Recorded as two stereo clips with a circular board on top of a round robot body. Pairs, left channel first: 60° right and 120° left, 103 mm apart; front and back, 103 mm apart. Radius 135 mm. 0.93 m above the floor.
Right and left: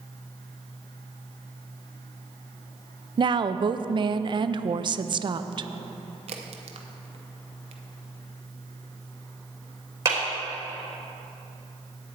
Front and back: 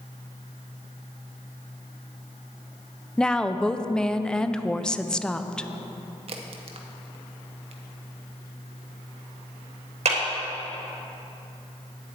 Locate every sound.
3.2 s a woman speaking: 80° left, 0.5 m
6.3 s a crack: 150° left, 0.7 m
10.1 s a clap: straight behind, 3 m